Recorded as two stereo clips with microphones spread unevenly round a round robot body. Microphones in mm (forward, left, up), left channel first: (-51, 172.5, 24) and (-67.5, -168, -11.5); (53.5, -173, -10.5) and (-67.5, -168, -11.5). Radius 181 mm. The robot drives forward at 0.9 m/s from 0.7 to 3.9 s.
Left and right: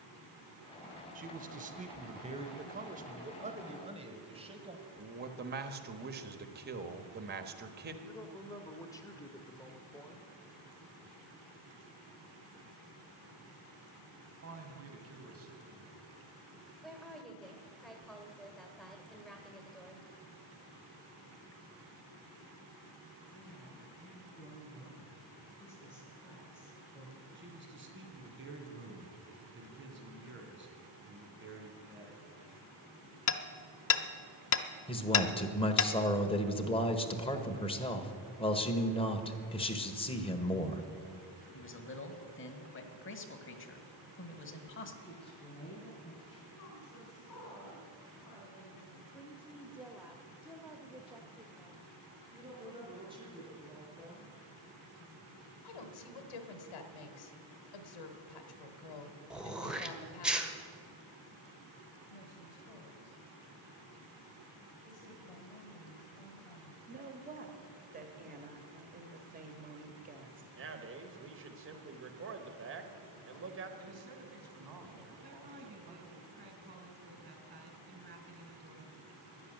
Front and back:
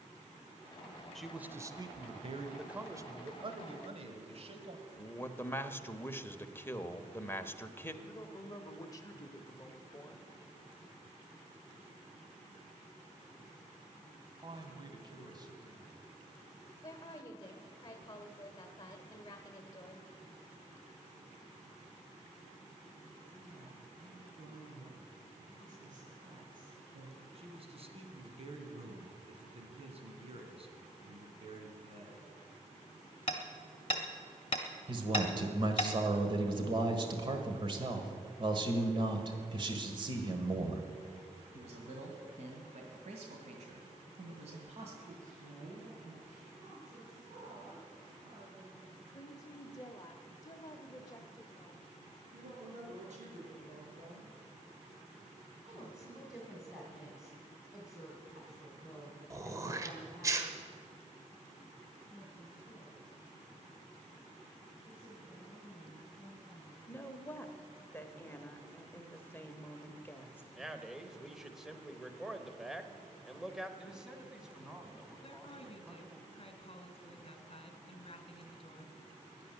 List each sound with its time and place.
1.1 s a man speaking: 85° right, 0.9 m; by 2.5 s 160° right, 1.5 m
2.6 s a man speaking: 100° right, 0.9 m; by 4.8 s 160° right, 1.6 m
5.0 s a man speaking: 65° right, 1.1 m
8.0 s a woman speaking: 5° left, 0.9 m
14.4 s a woman speaking: 130° right, 3 m
16.8 s a woman speaking: 10° right, 1.3 m
23.3 s a woman speaking: 170° left, 6 m
27.4 s a man speaking: 150° right, 3 m
33.3 s hammering: 40° left, 0.7 m
34.9 s a man speaking: 160° left, 1.5 m
41.5 s a man speaking: 140° left, 1.9 m
45.0 s a woman speaking: 160° left, 6.5 m
46.5 s a woman speaking: 110° left, 4 m
49.1 s a woman speaking: 20° right, 0.9 m
52.3 s a woman speaking: 170° right, 5 m
55.6 s a woman speaking: 90° left, 1.7 m
59.3 s throat clearing: 165° right, 1.4 m
62.1 s a woman speaking: 90° left, 1.8 m
66.9 s a woman speaking: 65° right, 1.3 m
70.5 s a man speaking: 100° right, 1.6 m
73.8 s a man speaking: 100° right, 3 m
75.2 s a woman speaking: 35° right, 1.7 m